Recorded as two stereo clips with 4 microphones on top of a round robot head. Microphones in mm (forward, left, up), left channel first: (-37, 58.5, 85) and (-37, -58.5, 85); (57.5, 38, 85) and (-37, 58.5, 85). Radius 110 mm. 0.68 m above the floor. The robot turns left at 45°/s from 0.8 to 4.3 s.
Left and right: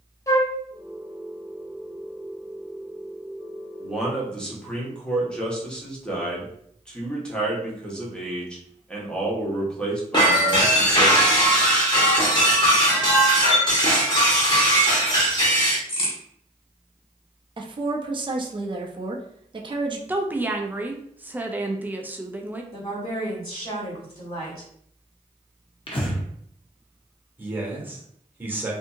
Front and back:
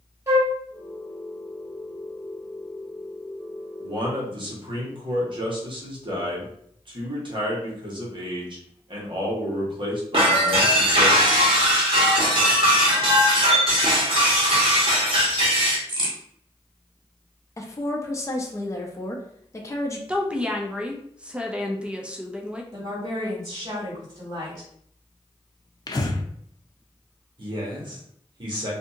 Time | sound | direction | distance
0.3 | a flute | 135° left | 1.2 m
3.8 | a man speaking | 165° right | 1.5 m
10.1 | breaking glass | 140° left | 1.5 m
15.9 | a crack | 130° left | 1.8 m
17.6 | a woman speaking | 60° right | 0.6 m
20.1 | a woman speaking | 135° right | 0.6 m
22.7 | a woman speaking | 125° left | 1.7 m
25.9 | breathing | 40° left | 0.6 m
27.4 | a man speaking | 160° right | 1.6 m